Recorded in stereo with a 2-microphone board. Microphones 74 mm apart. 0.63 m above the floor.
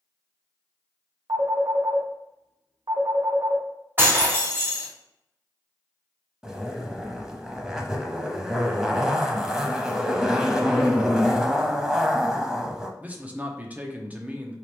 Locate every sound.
1.3 s a phone ringing: 75° right (ahead or behind), 1.1 m
4.0 s breaking glass: 30° right (ahead or behind), 1.7 m
6.4 s a zipper: 10° right (ahead or behind), 0.6 m
13.0 s a man speaking: 20° right (ahead or behind), 0.7 m